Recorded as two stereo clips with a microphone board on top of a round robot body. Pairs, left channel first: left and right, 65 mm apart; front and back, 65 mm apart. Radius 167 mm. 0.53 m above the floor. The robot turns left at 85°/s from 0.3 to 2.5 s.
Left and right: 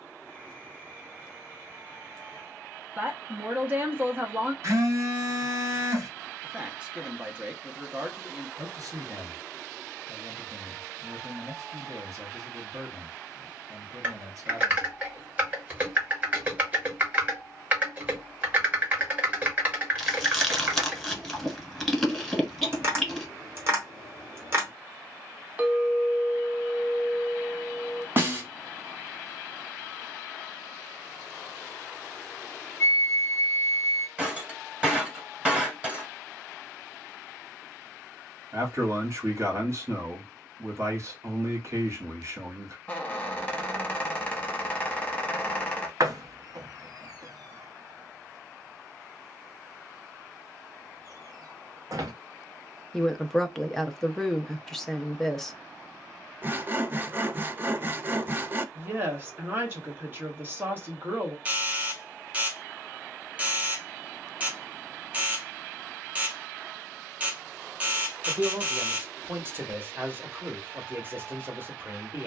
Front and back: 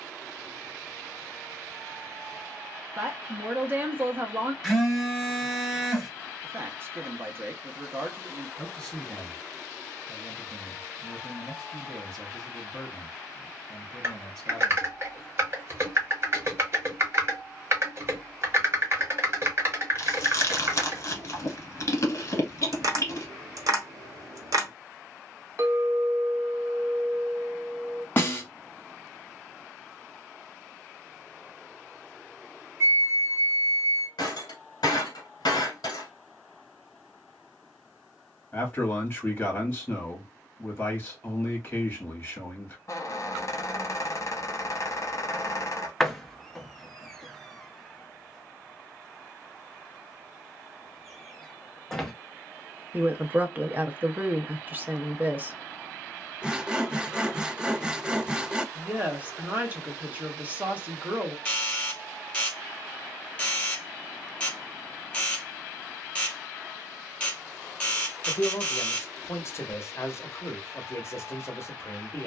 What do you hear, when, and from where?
3.0 s a woman speaking: 135° right, 1.1 m
4.6 s a phone buzzing: 95° right, 1.5 m
6.4 s a man speaking: 155° right, 1.0 m
8.6 s a man speaking: 80° right, 1.9 m
14.0 s typing on a keyboard: 150° right, 1.7 m
20.0 s chewing: straight ahead, 1.6 m
22.7 s tapping: 150° right, 1.2 m
25.6 s a clink: 155° right, 0.8 m
28.2 s a snare drum: 50° right, 1.5 m
32.8 s a flute: 135° left, 0.6 m
34.2 s breaking glass: 15° right, 1.0 m
38.5 s a man speaking: 60° right, 1.4 m
42.9 s a squeak: 20° left, 1.0 m
46.0 s a door slam: 85° right, 0.9 m
52.9 s a woman speaking: 170° left, 0.7 m
56.4 s sawing: 115° right, 0.5 m
58.8 s a woman speaking: 130° right, 1.3 m
61.5 s a doorbell: 50° right, 1.2 m
68.3 s a man speaking: 40° right, 1.1 m